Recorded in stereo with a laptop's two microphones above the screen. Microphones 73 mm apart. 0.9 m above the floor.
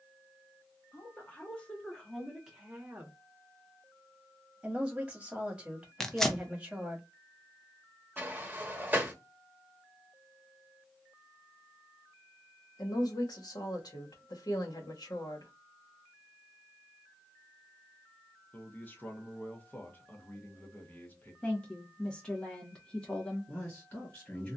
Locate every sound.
0.9 s a woman speaking: 25° left (ahead or behind), 1.5 m; by 3.1 s 20° right (ahead or behind), 1.0 m
4.6 s a woman speaking: 15° right (ahead or behind), 1.1 m
6.0 s tearing paper: 5° left (ahead or behind), 0.6 m
8.2 s a sliding door: 25° right (ahead or behind), 0.9 m
12.8 s a woman speaking: 65° left (ahead or behind), 1.1 m
18.5 s a man speaking: 25° left (ahead or behind), 0.9 m
21.4 s a woman speaking: 10° left (ahead or behind), 0.8 m
23.5 s a man speaking: 20° left (ahead or behind), 1.5 m